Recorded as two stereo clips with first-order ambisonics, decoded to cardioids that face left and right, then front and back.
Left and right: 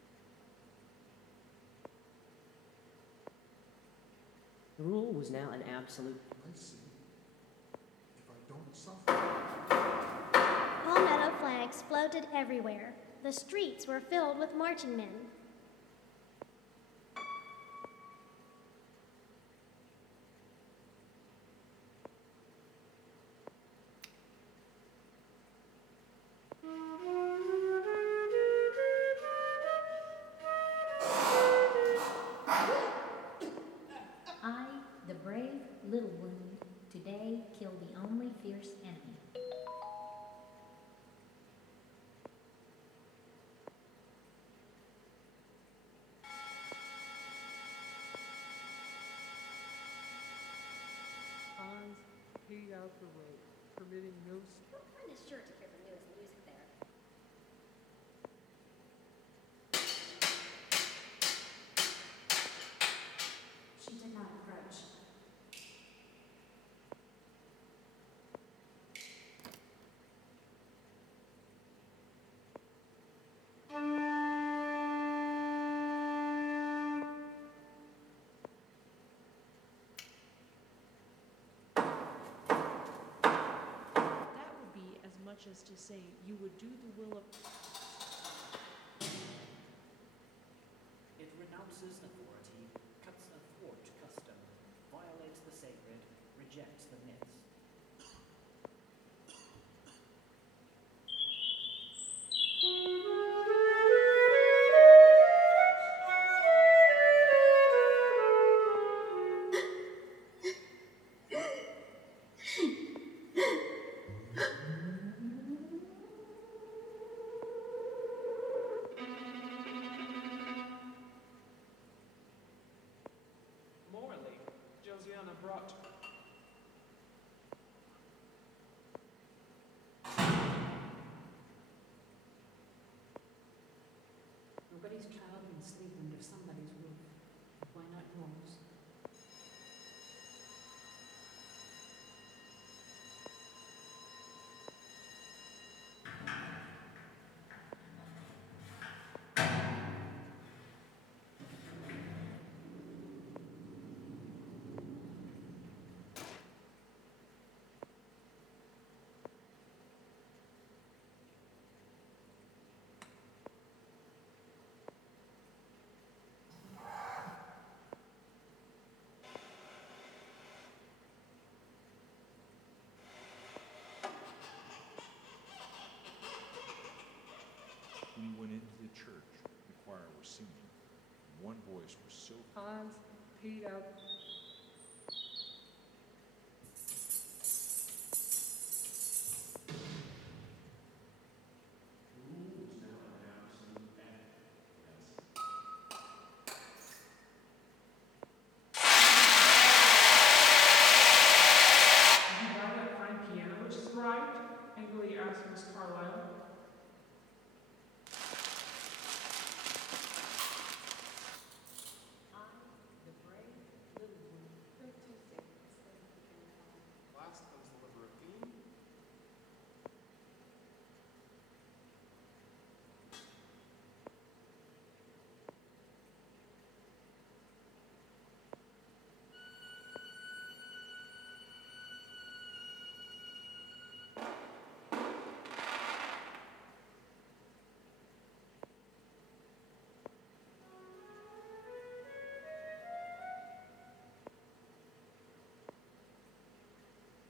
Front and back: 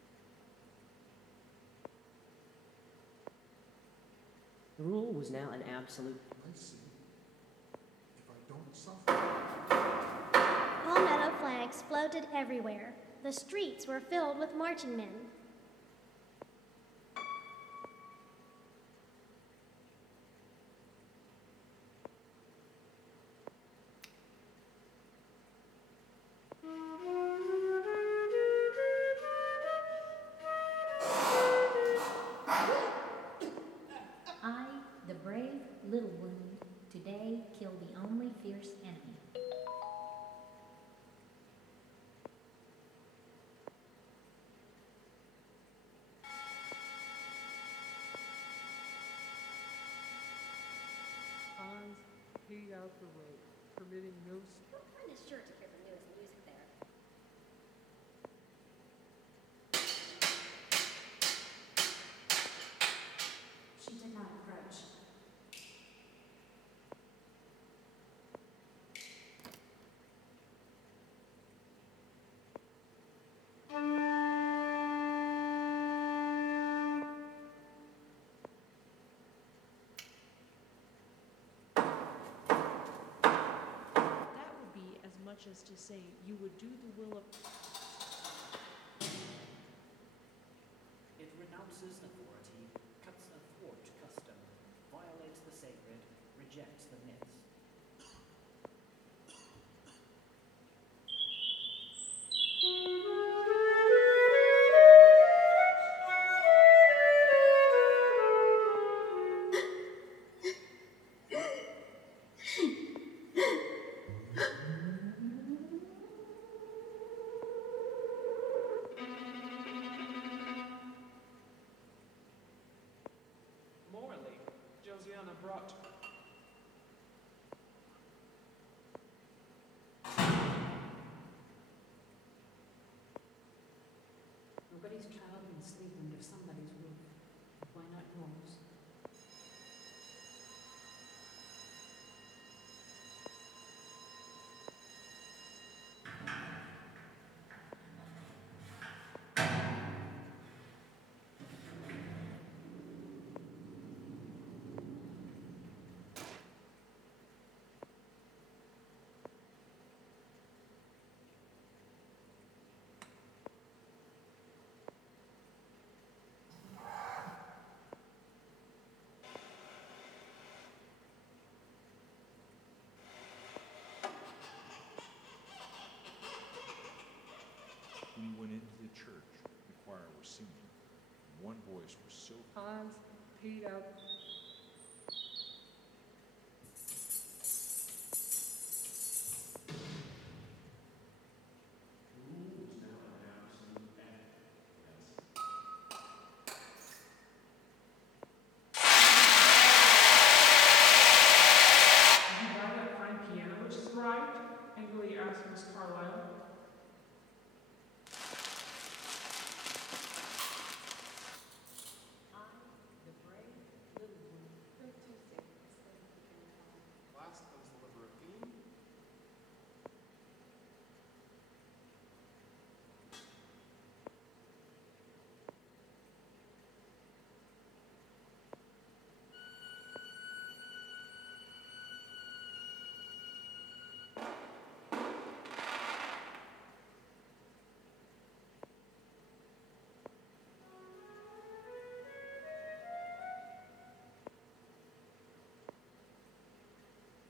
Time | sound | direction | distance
4.8 | a man speaking | 125° left | 0.5 m
6.4 | a man speaking | 170° right | 3 m
9.1 | hammering | 130° left | 2 m
10.8 | a woman speaking | 100° left | 0.6 m
17.2 | a piano | 15° left | 1.5 m
24.0 | a finger snap | 95° right | 0.6 m
26.6 | a flute | 65° right | 1.1 m
31.0 | writing | 100° right | 7.5 m
32.7 | a shout | 165° right | 3.5 m
34.4 | a woman speaking | 140° left | 1.0 m
39.4 | a ringtone | 20° left | 0.8 m
46.2 | an alarm | 35° left | 4.5 m
51.6 | a woman speaking | 80° left | 0.6 m
54.7 | a woman speaking | 175° left | 1.9 m
59.7 | hammering | 135° left | 0.8 m
63.8 | a woman speaking | 55° left | 4 m
65.5 | dripping | 40° right | 6 m
69.4 | tearing paper | 120° right | 0.6 m
73.7 | a flute | 5° left | 1.2 m
80.0 | a finger snap | 135° left | 1.4 m
81.8 | hammering | 155° right | 0.6 m
84.3 | a woman speaking | 25° right | 0.7 m
87.3 | a thud | 20° left | 7 m
91.2 | a man speaking | 120° right | 2 m
98.0 | a cough | 105° right | 1.7 m
101.1 | a bird | 125° left | 0.9 m
102.6 | a flute | 45° right | 4.5 m
109.5 | a gasp | straight ahead | 0.9 m
114.1 | a whoosh | 170° right | 0.8 m
118.9 | a violin | 45° right | 1.6 m
123.9 | a woman speaking | 110° left | 2.5 m
125.8 | dishes clattering | 160° left | 3 m
130.0 | a door slam | 25° right | 5.5 m
134.7 | a woman speaking | 55° right | 2.5 m
139.1 | a bell | 130° left | 2.5 m
146.1 | a sliding door | 115° left | 2.5 m
151.4 | a sliding door | 130° right | 7 m
156.2 | a gunshot | 130° left | 0.5 m
163.0 | chopping | 165° right | 0.9 m
166.5 | a cat meowing | 155° right | 1.6 m
169.2 | a drawer | 15° left | 1.9 m
174.2 | a squeak | 55° left | 4.5 m
178.2 | a man speaking | 115° right | 0.6 m
182.6 | a woman speaking | 175° left | 1.1 m
184.0 | a bird | 155° right | 0.6 m
186.6 | a bell | 70° right | 2 m
189.7 | an explosion | 70° right | 2.5 m
192.1 | a man speaking | 15° right | 5 m
195.3 | breaking glass | 140° right | 4 m
198.7 | a scream | 35° left | 1.2 m
202.3 | a woman speaking | 30° left | 5 m
208.1 | crumpling | 85° right | 0.5 m
210.4 | chewing | 105° right | 5 m
212.3 | a woman speaking | 55° left | 3 m
214.8 | a woman speaking | straight behind | 1.9 m
217.1 | a man speaking | 90° left | 3 m
223.0 | a whoosh | 65° left | 2 m
229.3 | a violin | 5° left | 1.5 m
234.2 | a pop | 125° right | 1.2 m
240.6 | a flute | 15° right | 7 m